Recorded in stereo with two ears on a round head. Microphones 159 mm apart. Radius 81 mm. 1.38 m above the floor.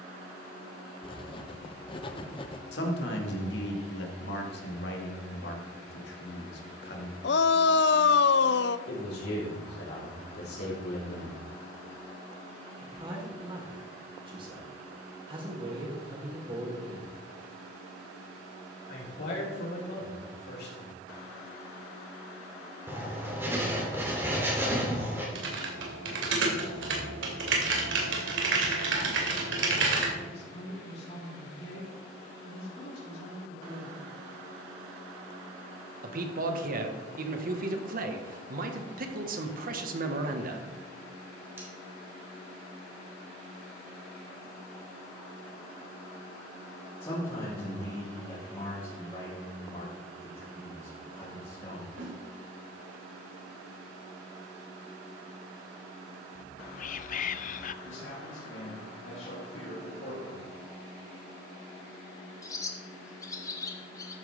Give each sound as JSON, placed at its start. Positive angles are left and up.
{"t": 1.0, "sound": "writing", "side_deg": 25, "distance_m": 0.7}
{"t": 2.7, "sound": "a man speaking", "side_deg": 60, "distance_m": 2.5}
{"t": 7.2, "sound": "a shout", "side_deg": 60, "distance_m": 0.5}
{"t": 8.9, "sound": "a man speaking", "side_deg": 60, "distance_m": 4.5}
{"t": 12.8, "sound": "a man speaking", "side_deg": -30, "distance_m": 4.0}
{"t": 18.9, "sound": "a man speaking", "side_deg": 70, "distance_m": 4.5}
{"t": 22.9, "sound": "writing", "side_deg": -15, "distance_m": 3.0}
{"t": 25.4, "sound": "typing on a keyboard", "side_deg": -70, "distance_m": 2.5}
{"t": 30.2, "sound": "a woman speaking", "side_deg": 35, "distance_m": 4.5}
{"t": 36.0, "sound": "a man speaking", "side_deg": -55, "distance_m": 1.6}
{"t": 41.6, "sound": "cutlery clinking", "side_deg": -15, "distance_m": 3.0}
{"t": 47.0, "sound": "a man speaking", "side_deg": 25, "distance_m": 5.0}
{"t": 52.0, "sound": "a snare drum", "side_deg": -70, "distance_m": 4.0}
{"t": 56.4, "sound": "whispering", "side_deg": 50, "distance_m": 0.5}
{"t": 57.8, "sound": "a man speaking", "side_deg": 75, "distance_m": 3.0}
{"t": 62.4, "sound": "a bird", "side_deg": 20, "distance_m": 1.0}